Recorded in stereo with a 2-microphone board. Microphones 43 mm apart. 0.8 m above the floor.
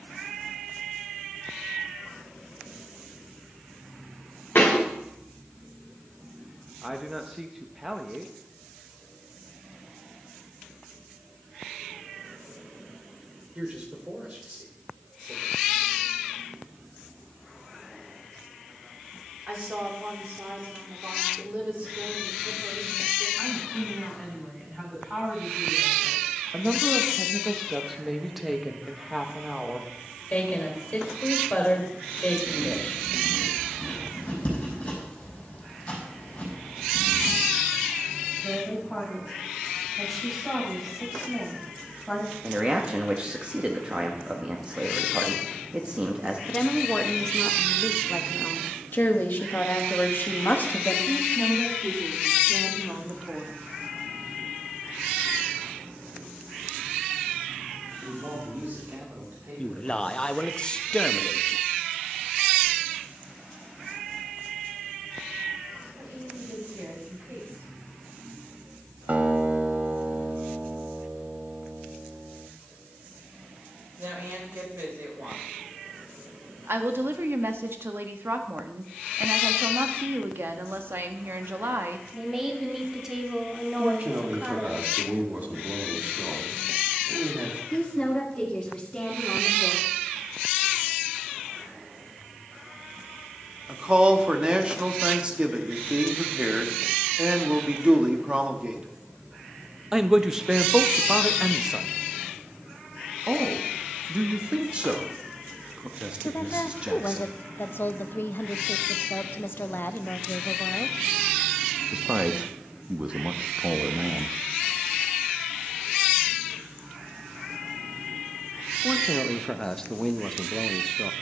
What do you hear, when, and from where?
4.5 s a thud: 40° left (ahead or behind), 3 m
6.8 s a man speaking: 15° right (ahead or behind), 0.7 m
13.6 s a man speaking: 30° right (ahead or behind), 2 m
19.5 s a woman speaking: 40° right (ahead or behind), 2.5 m
23.4 s a woman speaking: 10° right (ahead or behind), 6 m
26.5 s a woman speaking: 5° right (ahead or behind), 1.0 m
30.3 s a woman speaking: 30° left (ahead or behind), 2 m
32.5 s writing: 30° left (ahead or behind), 4.5 m
38.4 s a woman speaking: centre (ahead or behind), 4.5 m
42.4 s a man speaking: 30° right (ahead or behind), 0.9 m
46.5 s a woman speaking: 15° left (ahead or behind), 1.0 m
48.9 s a woman speaking: 50° left (ahead or behind), 1.3 m
51.1 s a woman speaking: 25° right (ahead or behind), 1.6 m
58.0 s a man speaking: 55° right (ahead or behind), 2.5 m
59.6 s a man speaking: 20° left (ahead or behind), 0.5 m
66.0 s a woman speaking: 70° right (ahead or behind), 6 m
69.1 s a guitar: 40° right (ahead or behind), 0.9 m
74.0 s a woman speaking: 75° right (ahead or behind), 3 m
76.7 s a woman speaking: 65° right (ahead or behind), 0.9 m
82.1 s a woman speaking: 15° right (ahead or behind), 1.6 m
83.8 s a man speaking: 40° right (ahead or behind), 2.0 m
87.7 s a woman speaking: 20° left (ahead or behind), 1.5 m
93.7 s a man speaking: 25° right (ahead or behind), 1.1 m
99.9 s a man speaking: 15° right (ahead or behind), 0.6 m
103.3 s a man speaking: 30° right (ahead or behind), 0.9 m
106.2 s a woman speaking: 55° left (ahead or behind), 0.5 m
111.9 s a man speaking: 30° right (ahead or behind), 0.7 m
118.8 s a man speaking: 15° left (ahead or behind), 0.5 m